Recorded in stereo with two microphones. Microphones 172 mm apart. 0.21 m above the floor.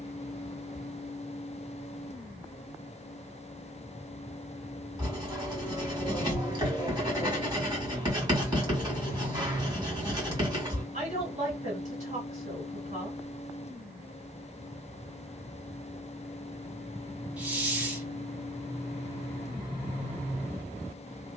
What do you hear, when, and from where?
5.0 s writing: 25° right (ahead or behind), 1.9 m
10.9 s a woman speaking: 50° right (ahead or behind), 2.0 m
17.4 s a hiss: 10° right (ahead or behind), 0.8 m